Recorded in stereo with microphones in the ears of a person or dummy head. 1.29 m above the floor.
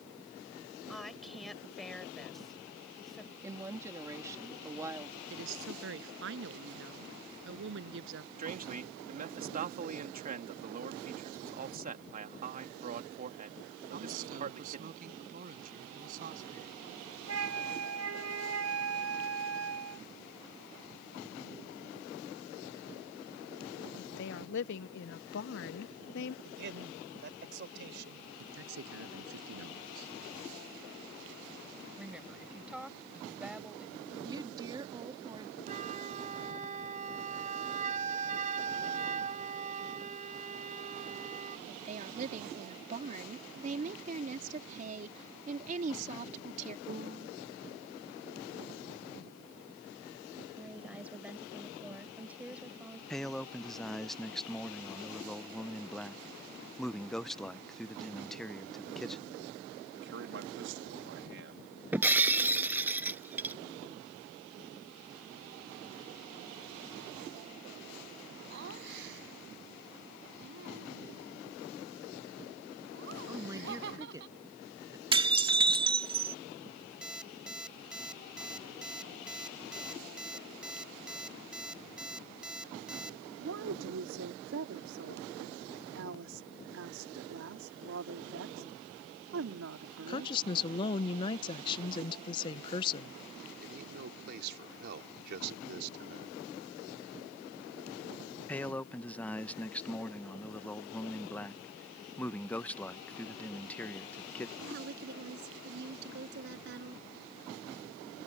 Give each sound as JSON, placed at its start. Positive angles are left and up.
{"t": 0.9, "sound": "a woman speaking", "side_deg": 0}
{"t": 3.4, "sound": "a woman speaking", "side_deg": -20}
{"t": 5.3, "sound": "a woman speaking", "side_deg": -70}
{"t": 8.4, "sound": "a man speaking", "side_deg": -40}
{"t": 13.9, "sound": "a man speaking", "side_deg": -50}
{"t": 17.3, "sound": "a flute", "side_deg": -80}
{"t": 24.0, "sound": "a woman speaking", "side_deg": 70}
{"t": 26.4, "sound": "a man speaking", "side_deg": -65}
{"t": 28.4, "sound": "a man speaking", "side_deg": -90}
{"t": 32.0, "sound": "a woman speaking", "side_deg": -10}
{"t": 34.2, "sound": "a woman speaking", "side_deg": -25}
{"t": 35.6, "sound": "a flute", "side_deg": -45}
{"t": 41.7, "sound": "a woman speaking", "side_deg": -45}
{"t": 46.9, "sound": "a piano", "side_deg": -45}
{"t": 50.6, "sound": "a woman speaking", "side_deg": -10}
{"t": 53.1, "sound": "a man speaking", "side_deg": 10}
{"t": 59.9, "sound": "a man speaking", "side_deg": -60}
{"t": 61.9, "sound": "breaking glass", "side_deg": -15}
{"t": 68.5, "sound": "laughter", "side_deg": -65}
{"t": 73.3, "sound": "a man speaking", "side_deg": -20}
{"t": 75.1, "sound": "dishes clattering", "side_deg": -20}
{"t": 77.0, "sound": "an alarm clock", "side_deg": -5}
{"t": 83.4, "sound": "a woman speaking", "side_deg": -70}
{"t": 90.1, "sound": "a woman speaking", "side_deg": 25}
{"t": 93.6, "sound": "a man speaking", "side_deg": -65}
{"t": 98.5, "sound": "a man speaking", "side_deg": 15}
{"t": 104.6, "sound": "a woman speaking", "side_deg": -65}